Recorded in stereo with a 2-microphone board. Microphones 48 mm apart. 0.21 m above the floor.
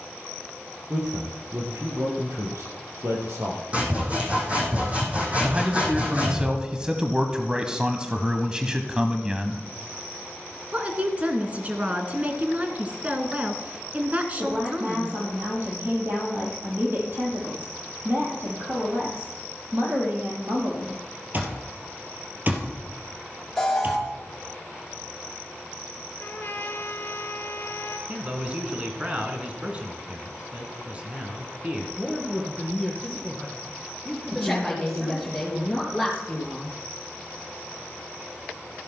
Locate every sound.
0.9 s a man speaking: 70° right (ahead or behind), 3.5 m
3.7 s sawing: 30° right (ahead or behind), 5 m
5.4 s a man speaking: 20° right (ahead or behind), 1.1 m
10.7 s a woman speaking: 30° right (ahead or behind), 2 m
14.4 s a woman speaking: 45° right (ahead or behind), 6 m
21.3 s an alarm clock: 35° right (ahead or behind), 2.5 m
23.6 s an alarm: 5° left (ahead or behind), 5.5 m
26.2 s a trumpet: 50° left (ahead or behind), 1.5 m
28.1 s a man speaking: 25° right (ahead or behind), 2.5 m
32.0 s a man speaking: 10° right (ahead or behind), 3 m
34.3 s a woman speaking: 5° right (ahead or behind), 3.5 m